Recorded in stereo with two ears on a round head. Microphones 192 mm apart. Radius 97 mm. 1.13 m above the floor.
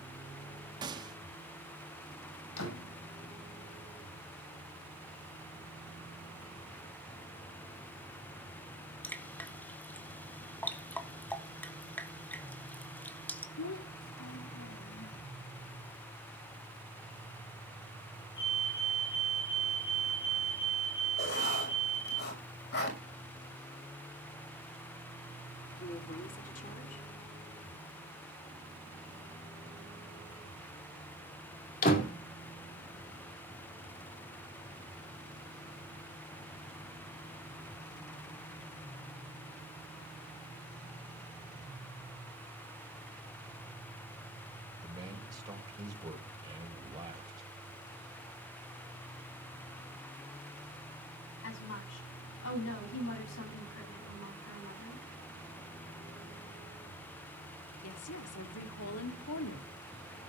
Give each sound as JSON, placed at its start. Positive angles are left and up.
{"t": 0.8, "sound": "a gunshot", "side_deg": -20, "distance_m": 0.7}
{"t": 2.6, "sound": "a door slam", "side_deg": 75, "distance_m": 5.0}
{"t": 9.0, "sound": "dripping", "side_deg": 10, "distance_m": 1.5}
{"t": 13.6, "sound": "a child speaking", "side_deg": 80, "distance_m": 0.9}
{"t": 18.4, "sound": "a fire alarm", "side_deg": 50, "distance_m": 8.5}
{"t": 21.2, "sound": "writing", "side_deg": 55, "distance_m": 6.5}
{"t": 25.7, "sound": "a woman speaking", "side_deg": 40, "distance_m": 3.0}
{"t": 31.8, "sound": "a door slam", "side_deg": 40, "distance_m": 2.5}
{"t": 44.8, "sound": "a man speaking", "side_deg": -20, "distance_m": 5.0}
{"t": 51.4, "sound": "a woman speaking", "side_deg": 75, "distance_m": 9.0}
{"t": 57.8, "sound": "a woman speaking", "side_deg": 80, "distance_m": 2.5}